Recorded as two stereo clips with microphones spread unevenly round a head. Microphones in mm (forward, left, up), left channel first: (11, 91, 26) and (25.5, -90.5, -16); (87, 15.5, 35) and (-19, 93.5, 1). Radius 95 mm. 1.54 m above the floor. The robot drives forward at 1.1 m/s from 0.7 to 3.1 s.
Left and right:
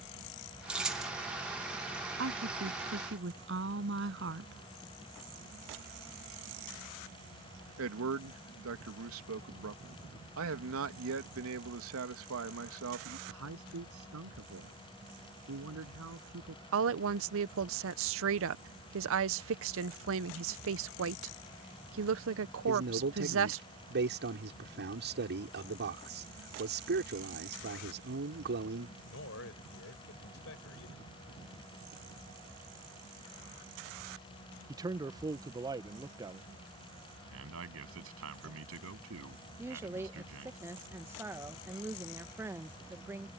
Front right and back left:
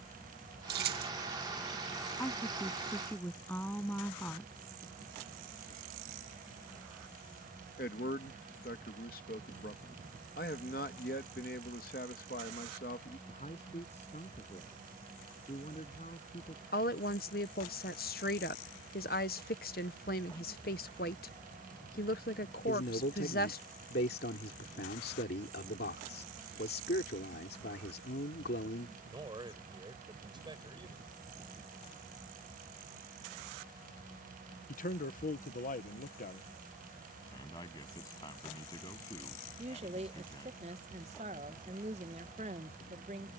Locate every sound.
0.7 s keys jangling: 175° right
2.2 s a woman speaking: 115° right; by 4.6 s 120° right
7.8 s a man speaking: 75° right
13.3 s a man speaking: 95° right
16.7 s a woman speaking: 80° right
22.7 s a man speaking: 55° right
29.1 s a man speaking: 85° left
34.7 s a man speaking: 15° right
37.3 s a man speaking: 105° right
39.6 s a woman speaking: 165° right